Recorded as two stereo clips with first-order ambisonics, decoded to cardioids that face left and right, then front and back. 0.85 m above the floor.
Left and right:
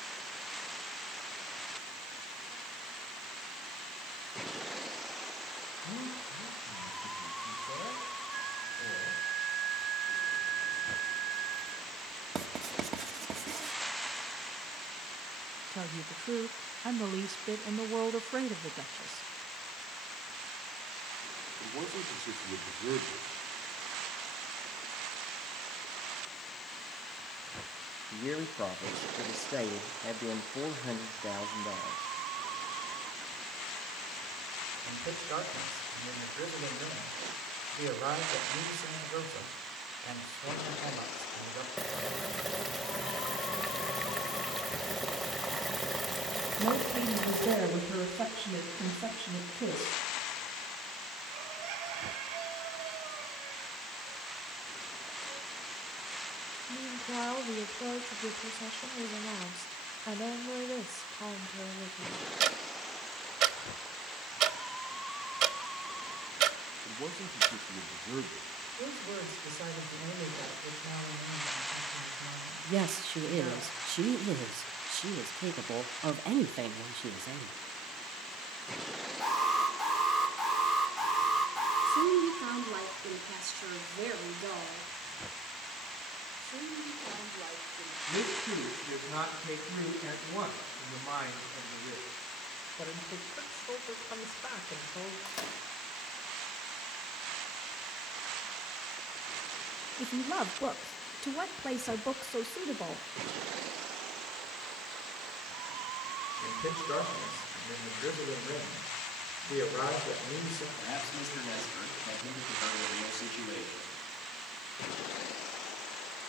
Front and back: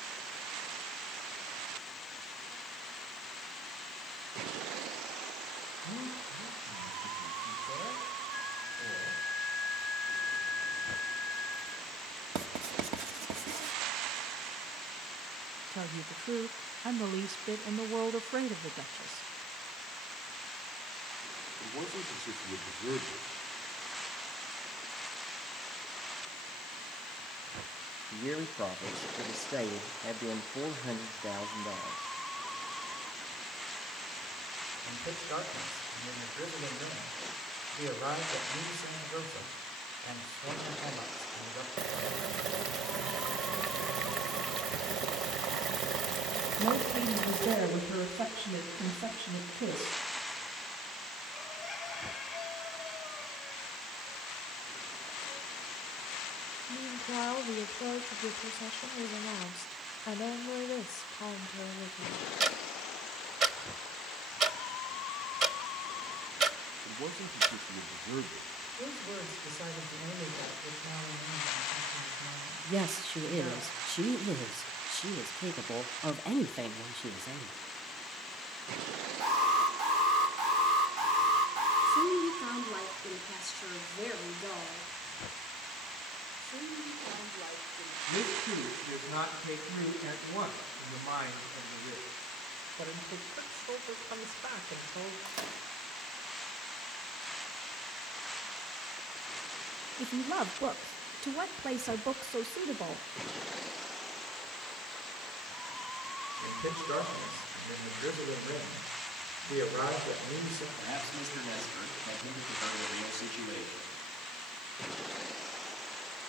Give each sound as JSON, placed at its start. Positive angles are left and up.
{"t": 5.8, "sound": "a man speaking", "azimuth_deg": 130, "distance_m": 4.5}
{"t": 8.3, "sound": "a flute", "azimuth_deg": -95, "distance_m": 0.9}
{"t": 12.3, "sound": "writing", "azimuth_deg": -155, "distance_m": 1.4}
{"t": 15.7, "sound": "a woman speaking", "azimuth_deg": -150, "distance_m": 0.5}
{"t": 21.6, "sound": "a man speaking", "azimuth_deg": -120, "distance_m": 1.8}
{"t": 28.1, "sound": "a man speaking", "azimuth_deg": 100, "distance_m": 0.7}
{"t": 34.8, "sound": "a man speaking", "azimuth_deg": -120, "distance_m": 3.5}
{"t": 41.8, "sound": "boiling", "azimuth_deg": -175, "distance_m": 0.7}
{"t": 46.6, "sound": "a woman speaking", "azimuth_deg": -170, "distance_m": 5.0}
{"t": 51.3, "sound": "a bird", "azimuth_deg": -80, "distance_m": 1.0}
{"t": 56.7, "sound": "a woman speaking", "azimuth_deg": 10, "distance_m": 0.9}
{"t": 62.4, "sound": "ticking", "azimuth_deg": -125, "distance_m": 0.9}
{"t": 66.8, "sound": "a man speaking", "azimuth_deg": -160, "distance_m": 0.7}
{"t": 68.8, "sound": "a woman speaking", "azimuth_deg": -120, "distance_m": 3.5}
{"t": 72.7, "sound": "a woman speaking", "azimuth_deg": -110, "distance_m": 0.7}
{"t": 79.2, "sound": "an alarm", "azimuth_deg": 175, "distance_m": 4.5}
{"t": 81.9, "sound": "a woman speaking", "azimuth_deg": -85, "distance_m": 2.0}
{"t": 86.4, "sound": "a woman speaking", "azimuth_deg": -140, "distance_m": 2.5}
{"t": 88.1, "sound": "a man speaking", "azimuth_deg": -170, "distance_m": 5.0}
{"t": 92.8, "sound": "a woman speaking", "azimuth_deg": 160, "distance_m": 2.5}
{"t": 95.2, "sound": "a microwave", "azimuth_deg": 145, "distance_m": 2.5}
{"t": 100.0, "sound": "a woman speaking", "azimuth_deg": 175, "distance_m": 0.7}
{"t": 106.4, "sound": "a man speaking", "azimuth_deg": 145, "distance_m": 8.5}
{"t": 110.8, "sound": "a man speaking", "azimuth_deg": 135, "distance_m": 6.0}